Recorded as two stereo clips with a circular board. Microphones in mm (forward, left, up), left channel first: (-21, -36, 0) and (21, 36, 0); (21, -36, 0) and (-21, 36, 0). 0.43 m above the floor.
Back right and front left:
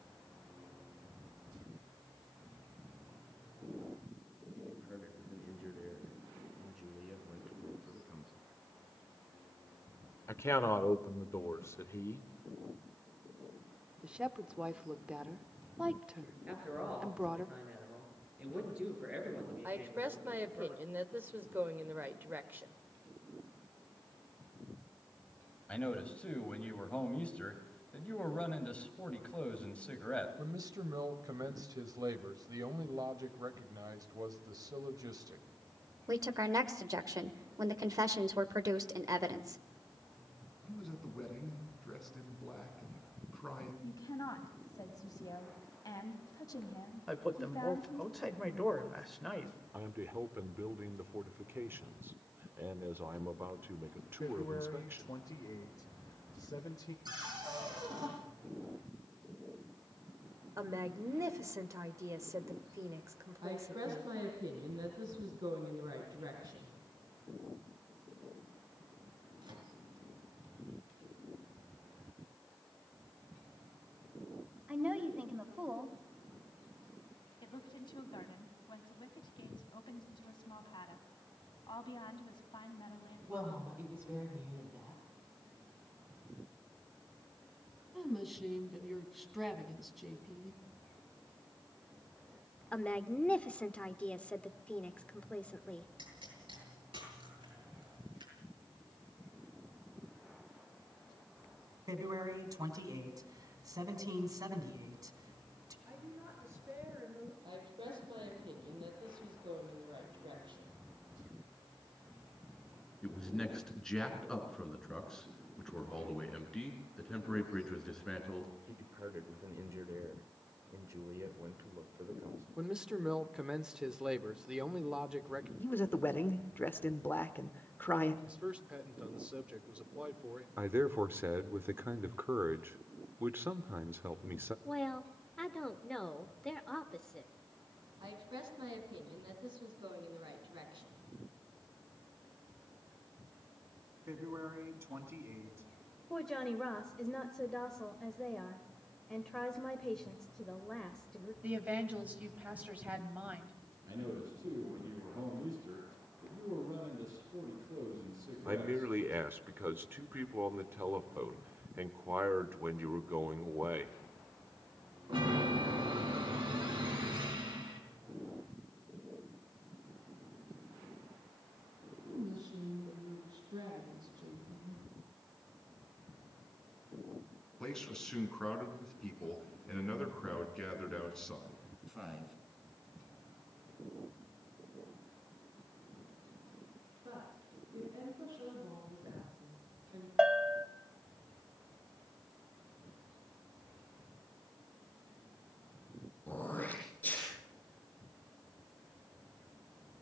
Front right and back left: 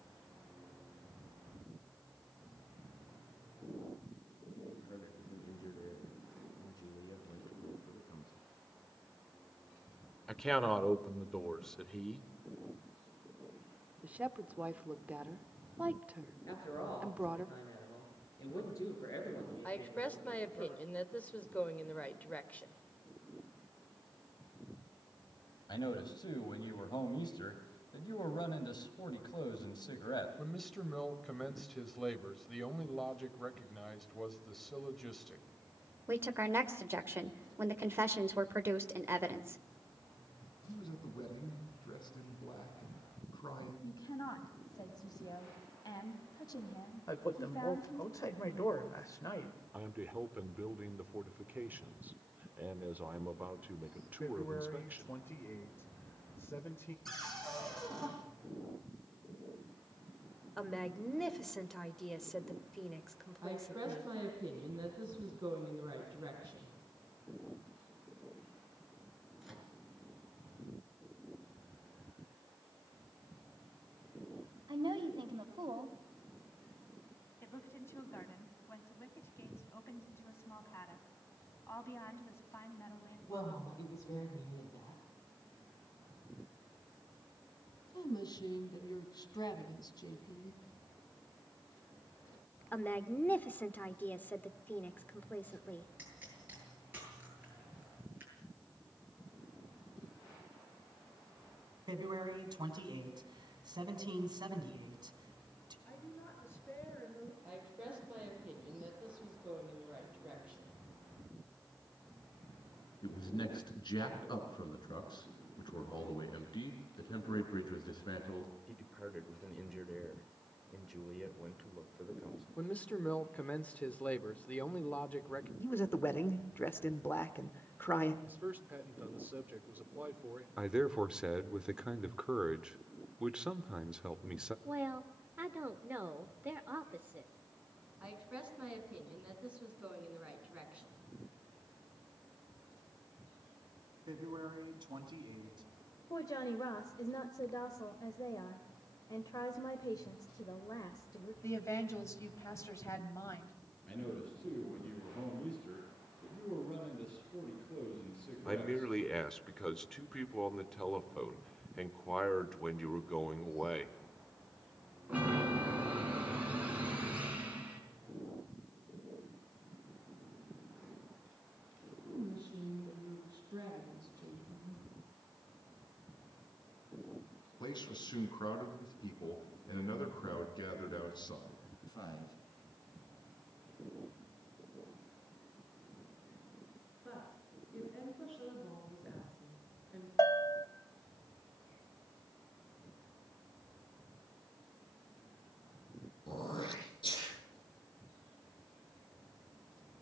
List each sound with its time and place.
4.5 s a man speaking: 25° right, 6 m; by 8.5 s 30° right, 3 m
10.3 s a man speaking: 140° right, 1.4 m
14.0 s a woman speaking: 110° left, 0.8 m
16.5 s a man speaking: 15° right, 8 m
19.6 s a woman speaking: 5° left, 1.3 m
25.7 s a man speaking: 45° right, 2.5 m
30.4 s a man speaking: 30° left, 1.6 m
36.1 s a woman speaking: 75° left, 1.3 m
40.6 s a man speaking: 35° right, 5 m
43.8 s a woman speaking: 85° right, 3.5 m
47.1 s a man speaking: 30° right, 1.5 m
49.7 s a man speaking: 80° left, 0.9 m
54.2 s a man speaking: 110° right, 1.2 m
57.0 s a cupboard door: 25° left, 8 m
60.6 s a woman speaking: 25° left, 1.4 m
63.4 s a woman speaking: 65° left, 4.5 m
69.4 s a microwave: 35° left, 5.5 m
74.7 s a woman speaking: 125° left, 2 m
77.4 s a woman speaking: 115° right, 2.5 m
83.3 s a woman speaking: 5° right, 9 m
87.9 s a woman speaking: 30° right, 3 m
92.7 s a woman speaking: 75° right, 1.1 m
96.0 s a pop: 55° left, 8 m
101.9 s a man speaking: 100° left, 3.5 m
105.8 s a woman speaking: straight ahead, 6.5 m
107.4 s a woman speaking: 50° left, 9.5 m
113.0 s a man speaking: 40° right, 4 m
118.7 s a man speaking: 35° left, 1.7 m
122.6 s a man speaking: 10° right, 0.8 m
125.6 s a man speaking: 90° right, 1.3 m
128.2 s a man speaking: 110° left, 1.2 m
130.6 s a man speaking: 55° left, 0.8 m
134.7 s a woman speaking: 165° left, 0.8 m
138.0 s a woman speaking: 45° left, 4.5 m
144.1 s a man speaking: 105° left, 2.5 m
146.1 s a woman speaking: 40° right, 1.4 m
151.4 s a woman speaking: 10° right, 2.5 m
153.9 s a man speaking: 15° left, 7 m
158.4 s a man speaking: 20° left, 1.3 m
165.1 s a chime: 50° left, 4 m
172.0 s a woman speaking: 65° left, 6.5 m
177.6 s a man speaking: 35° right, 4.5 m
181.9 s a man speaking: 25° right, 4.5 m
187.1 s a woman speaking: 25° left, 6 m
190.2 s a bell: 20° right, 1.1 m
196.3 s throat clearing: 50° right, 8 m